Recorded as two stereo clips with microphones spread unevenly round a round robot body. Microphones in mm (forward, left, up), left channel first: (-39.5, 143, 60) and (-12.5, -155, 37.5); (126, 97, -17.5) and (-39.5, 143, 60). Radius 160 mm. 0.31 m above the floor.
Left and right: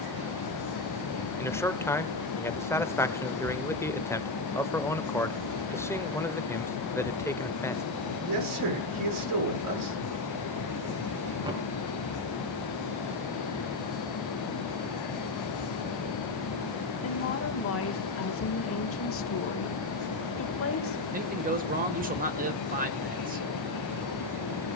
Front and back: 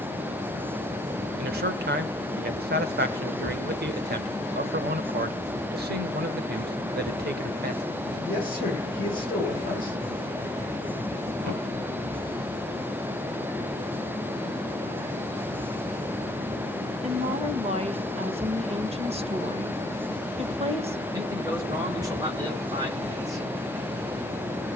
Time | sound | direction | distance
1.4 | a man speaking | 175° left | 1.1 m
8.1 | a man speaking | 85° right | 6 m
11.4 | knocking | 160° right | 3 m
17.0 | a woman speaking | 95° left | 1.5 m
21.1 | a man speaking | 100° right | 1.6 m